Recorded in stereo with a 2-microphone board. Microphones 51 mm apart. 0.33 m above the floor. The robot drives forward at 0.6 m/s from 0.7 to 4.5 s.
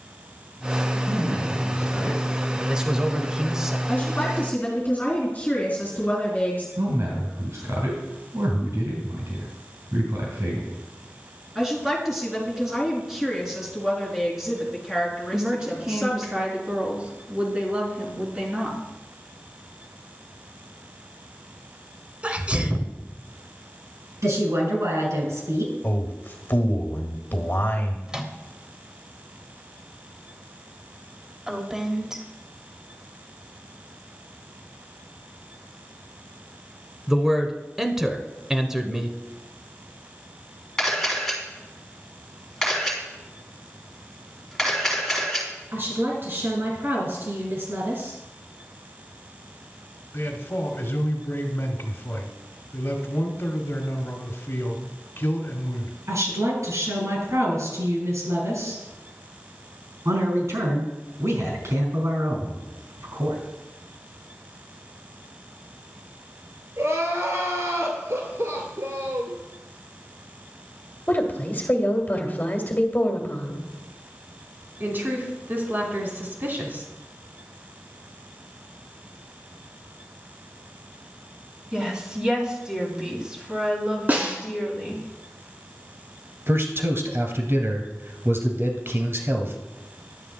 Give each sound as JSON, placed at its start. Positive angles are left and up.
{"t": 1.1, "sound": "a man speaking", "side_deg": -25, "distance_m": 6.0}
{"t": 2.6, "sound": "a man speaking", "side_deg": -15, "distance_m": 0.9}
{"t": 3.9, "sound": "a woman speaking", "side_deg": 30, "distance_m": 3.0}
{"t": 6.8, "sound": "a man speaking", "side_deg": -70, "distance_m": 2.5}
{"t": 11.6, "sound": "a woman speaking", "side_deg": -5, "distance_m": 4.0}
{"t": 15.3, "sound": "a woman speaking", "side_deg": -20, "distance_m": 3.5}
{"t": 22.2, "sound": "a sneeze", "side_deg": -25, "distance_m": 1.1}
{"t": 24.2, "sound": "a woman speaking", "side_deg": -70, "distance_m": 4.5}
{"t": 25.8, "sound": "a man speaking", "side_deg": 40, "distance_m": 1.3}
{"t": 28.1, "sound": "a microwave", "side_deg": -15, "distance_m": 0.9}
{"t": 31.5, "sound": "a woman speaking", "side_deg": -10, "distance_m": 1.1}
{"t": 37.1, "sound": "a man speaking", "side_deg": -5, "distance_m": 0.9}
{"t": 40.8, "sound": "a camera shutter", "side_deg": 5, "distance_m": 3.5}
{"t": 45.7, "sound": "a woman speaking", "side_deg": -50, "distance_m": 2.0}
{"t": 50.1, "sound": "a man speaking", "side_deg": 45, "distance_m": 1.4}
{"t": 56.1, "sound": "a woman speaking", "side_deg": -75, "distance_m": 6.0}
{"t": 60.0, "sound": "a man speaking", "side_deg": -65, "distance_m": 4.0}
{"t": 66.8, "sound": "crying", "side_deg": -65, "distance_m": 2.0}
{"t": 71.1, "sound": "a woman speaking", "side_deg": 40, "distance_m": 1.7}
{"t": 74.8, "sound": "a woman speaking", "side_deg": -40, "distance_m": 2.5}
{"t": 81.7, "sound": "a woman speaking", "side_deg": -10, "distance_m": 2.5}
{"t": 84.1, "sound": "a snare drum", "side_deg": -35, "distance_m": 2.5}
{"t": 86.5, "sound": "a man speaking", "side_deg": -50, "distance_m": 1.6}